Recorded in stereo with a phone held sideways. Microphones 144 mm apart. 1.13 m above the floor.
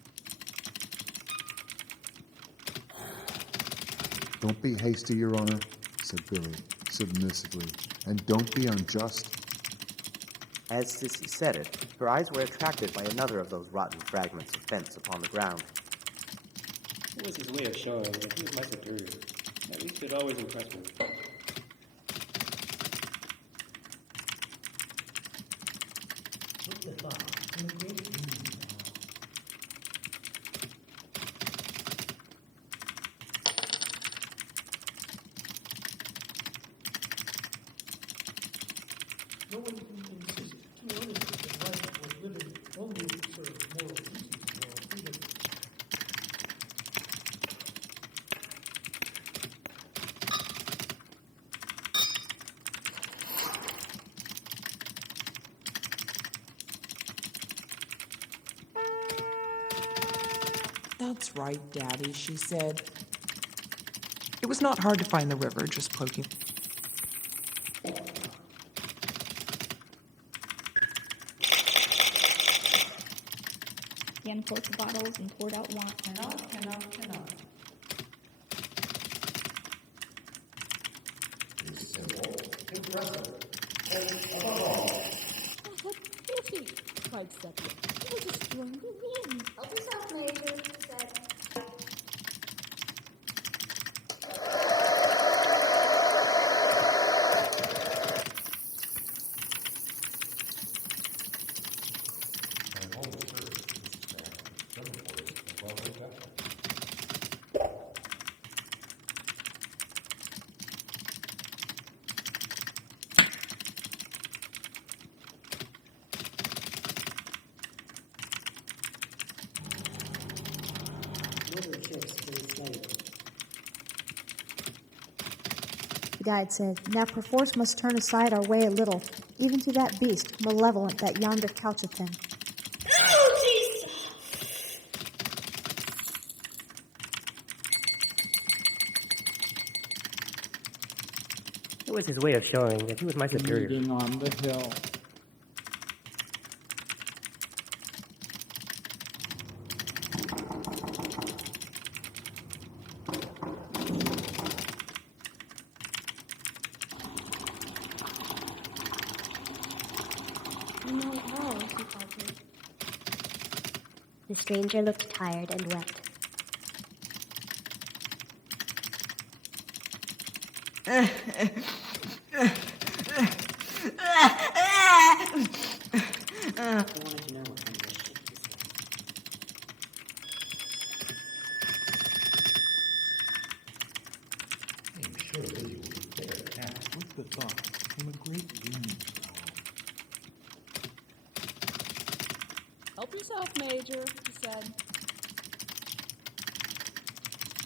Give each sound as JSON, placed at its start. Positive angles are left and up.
{"t": 1.3, "sound": "a violin", "side_deg": -55, "distance_m": 1.3}
{"t": 2.9, "sound": "a gasp", "side_deg": -35, "distance_m": 6.5}
{"t": 4.4, "sound": "a man speaking", "side_deg": 25, "distance_m": 0.6}
{"t": 10.7, "sound": "a man speaking", "side_deg": -25, "distance_m": 0.5}
{"t": 17.2, "sound": "a man speaking", "side_deg": -55, "distance_m": 2.0}
{"t": 21.0, "sound": "a piano", "side_deg": -35, "distance_m": 1.9}
{"t": 26.7, "sound": "a man speaking", "side_deg": 55, "distance_m": 6.0}
{"t": 33.5, "sound": "a dropped coin", "side_deg": 35, "distance_m": 0.5}
{"t": 39.5, "sound": "a man speaking", "side_deg": -35, "distance_m": 4.5}
{"t": 45.4, "sound": "hammering", "side_deg": -50, "distance_m": 1.3}
{"t": 50.3, "sound": "a clink", "side_deg": -30, "distance_m": 0.8}
{"t": 52.9, "sound": "a zipper", "side_deg": -80, "distance_m": 8.0}
{"t": 58.8, "sound": "a trumpet", "side_deg": -65, "distance_m": 0.6}
{"t": 61.0, "sound": "a woman speaking", "side_deg": 0, "distance_m": 1.1}
{"t": 64.4, "sound": "a woman speaking", "side_deg": 5, "distance_m": 0.7}
{"t": 66.3, "sound": "a running tap", "side_deg": 10, "distance_m": 0.9}
{"t": 67.8, "sound": "dripping", "side_deg": 60, "distance_m": 9.5}
{"t": 70.8, "sound": "a camera shutter", "side_deg": 55, "distance_m": 1.3}
{"t": 74.2, "sound": "a woman speaking", "side_deg": 55, "distance_m": 1.0}
{"t": 76.0, "sound": "a woman speaking", "side_deg": 0, "distance_m": 9.0}
{"t": 81.6, "sound": "a man speaking", "side_deg": 80, "distance_m": 8.5}
{"t": 83.9, "sound": "frying", "side_deg": -60, "distance_m": 0.9}
{"t": 85.7, "sound": "a woman speaking", "side_deg": -35, "distance_m": 1.0}
{"t": 89.6, "sound": "a woman speaking", "side_deg": -25, "distance_m": 5.5}
{"t": 91.6, "sound": "a snare drum", "side_deg": 15, "distance_m": 2.0}
{"t": 94.1, "sound": "a hair dryer", "side_deg": 25, "distance_m": 0.7}
{"t": 98.3, "sound": "a running tap", "side_deg": 25, "distance_m": 1.2}
{"t": 102.7, "sound": "a man speaking", "side_deg": -45, "distance_m": 5.5}
{"t": 107.5, "sound": "a whoosh", "side_deg": -65, "distance_m": 1.4}
{"t": 113.2, "sound": "hammering", "side_deg": 35, "distance_m": 0.7}
{"t": 119.6, "sound": "a microwave", "side_deg": -45, "distance_m": 6.0}
{"t": 121.5, "sound": "a man speaking", "side_deg": 70, "distance_m": 3.5}
{"t": 122.9, "sound": "scissors", "side_deg": 35, "distance_m": 0.8}
{"t": 126.2, "sound": "a woman speaking", "side_deg": -20, "distance_m": 0.5}
{"t": 132.8, "sound": "a shout", "side_deg": -55, "distance_m": 4.0}
{"t": 135.8, "sound": "a dropped coin", "side_deg": 40, "distance_m": 2.0}
{"t": 137.7, "sound": "tapping", "side_deg": -45, "distance_m": 1.0}
{"t": 141.9, "sound": "a man speaking", "side_deg": 15, "distance_m": 0.6}
{"t": 143.3, "sound": "a woman speaking", "side_deg": 35, "distance_m": 1.0}
{"t": 149.2, "sound": "knocking", "side_deg": -25, "distance_m": 6.0}
{"t": 153.7, "sound": "a door slam", "side_deg": -45, "distance_m": 1.8}
{"t": 156.9, "sound": "boiling", "side_deg": 45, "distance_m": 3.5}
{"t": 160.8, "sound": "a woman speaking", "side_deg": -25, "distance_m": 2.0}
{"t": 164.3, "sound": "a woman speaking", "side_deg": 5, "distance_m": 1.0}
{"t": 170.9, "sound": "crying", "side_deg": 5, "distance_m": 1.1}
{"t": 176.9, "sound": "a man speaking", "side_deg": -45, "distance_m": 3.5}
{"t": 180.2, "sound": "a violin", "side_deg": -65, "distance_m": 1.7}
{"t": 184.9, "sound": "a man speaking", "side_deg": -80, "distance_m": 5.0}
{"t": 186.9, "sound": "a man speaking", "side_deg": 50, "distance_m": 1.5}
{"t": 193.0, "sound": "a woman speaking", "side_deg": -35, "distance_m": 0.6}